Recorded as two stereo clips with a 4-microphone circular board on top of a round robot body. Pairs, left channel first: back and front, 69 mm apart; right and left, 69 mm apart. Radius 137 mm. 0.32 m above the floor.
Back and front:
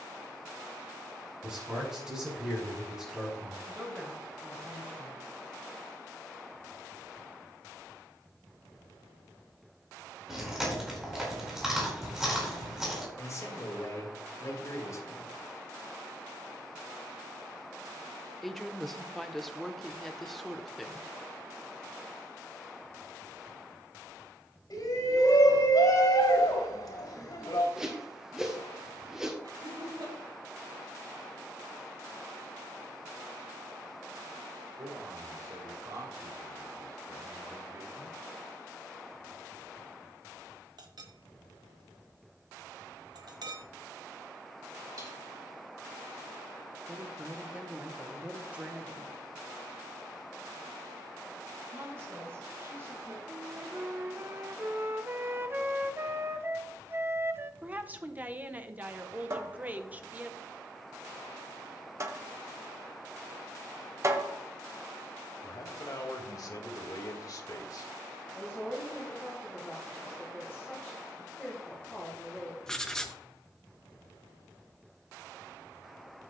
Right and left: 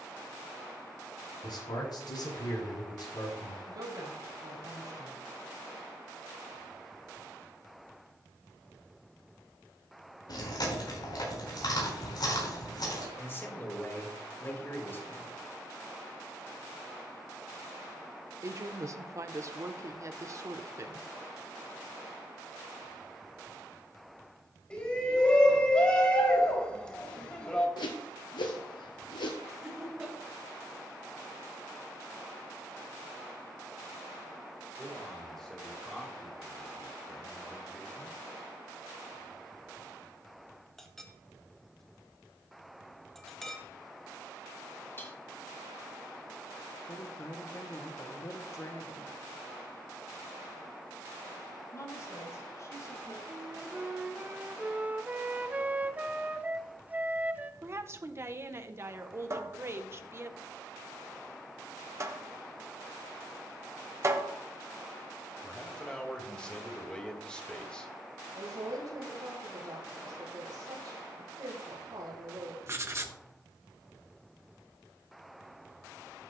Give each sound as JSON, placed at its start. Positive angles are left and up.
{"t": 1.4, "sound": "a man speaking", "azimuth_deg": -80, "distance_m": 6.0}
{"t": 3.6, "sound": "a woman speaking", "azimuth_deg": 70, "distance_m": 5.0}
{"t": 10.3, "sound": "chewing", "azimuth_deg": -85, "distance_m": 5.0}
{"t": 13.2, "sound": "a man speaking", "azimuth_deg": -145, "distance_m": 3.5}
{"t": 18.4, "sound": "a woman speaking", "azimuth_deg": 95, "distance_m": 1.1}
{"t": 24.7, "sound": "a shout", "azimuth_deg": -160, "distance_m": 4.0}
{"t": 27.8, "sound": "a whoosh", "azimuth_deg": -80, "distance_m": 1.4}
{"t": 29.4, "sound": "laughter", "azimuth_deg": 15, "distance_m": 6.0}
{"t": 34.8, "sound": "a man speaking", "azimuth_deg": -10, "distance_m": 2.5}
{"t": 40.8, "sound": "a clink", "azimuth_deg": -5, "distance_m": 1.3}
{"t": 45.0, "sound": "dishes clattering", "azimuth_deg": -30, "distance_m": 3.0}
{"t": 46.9, "sound": "a woman speaking", "azimuth_deg": -65, "distance_m": 1.3}
{"t": 51.7, "sound": "a woman speaking", "azimuth_deg": -50, "distance_m": 3.5}
{"t": 53.3, "sound": "a flute", "azimuth_deg": 35, "distance_m": 0.9}
{"t": 57.6, "sound": "a woman speaking", "azimuth_deg": 55, "distance_m": 1.2}
{"t": 59.3, "sound": "a cupboard door", "azimuth_deg": 45, "distance_m": 1.3}
{"t": 65.4, "sound": "a man speaking", "azimuth_deg": -165, "distance_m": 2.0}
{"t": 68.3, "sound": "a woman speaking", "azimuth_deg": 95, "distance_m": 3.5}
{"t": 72.7, "sound": "writing", "azimuth_deg": 105, "distance_m": 1.4}